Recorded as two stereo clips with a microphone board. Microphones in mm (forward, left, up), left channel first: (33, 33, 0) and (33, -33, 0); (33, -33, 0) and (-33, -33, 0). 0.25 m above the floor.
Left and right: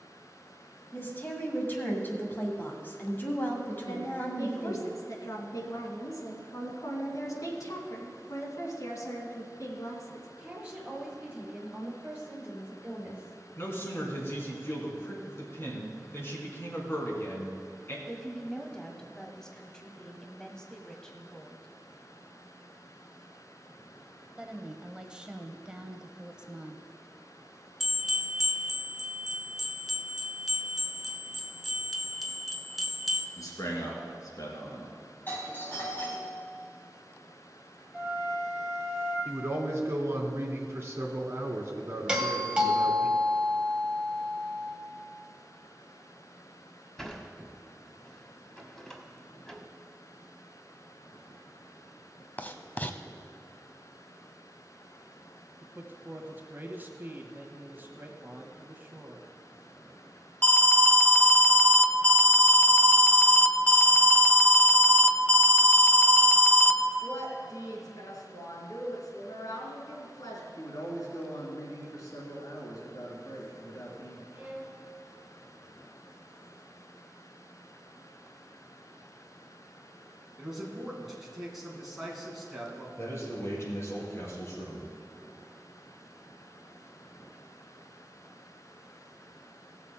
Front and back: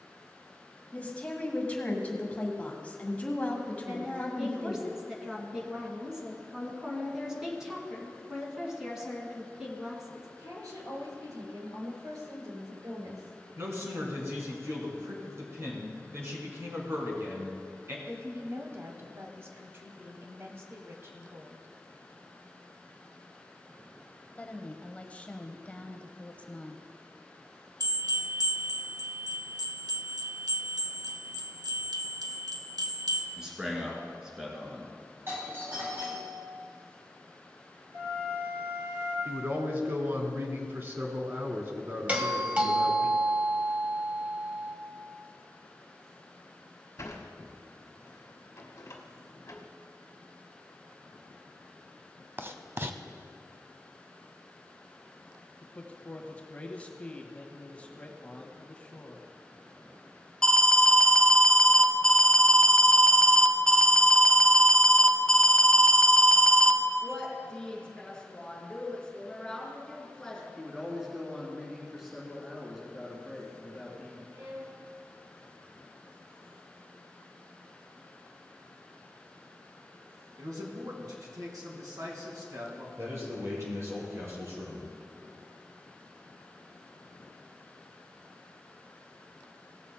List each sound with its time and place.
0.9 s a woman speaking: 55° left, 1.9 m
3.8 s a woman speaking: 100° left, 2.5 m
10.4 s a woman speaking: 160° right, 4.5 m
13.6 s a man speaking: 135° left, 3 m
18.1 s a woman speaking: 165° left, 1.1 m
24.4 s a woman speaking: 35° right, 1.0 m
27.8 s a bell: straight behind, 1.2 m
33.4 s a man speaking: 105° left, 2.5 m
35.3 s a doorbell: 140° left, 3 m
37.9 s a flute: straight behind, 4 m
39.2 s a man speaking: 130° right, 2.0 m
42.1 s a doorbell: 145° right, 1.5 m
47.0 s a sliding door: 10° left, 1.3 m
52.4 s writing: 140° left, 0.7 m
55.6 s a man speaking: 55° right, 1.2 m
60.4 s an alarm: 60° left, 0.8 m
67.0 s a woman speaking: 85° left, 4.5 m
70.6 s a man speaking: 95° left, 3 m
74.3 s a violin: 155° right, 4 m
80.4 s a man speaking: 175° right, 2.5 m
83.0 s a man speaking: 135° left, 4 m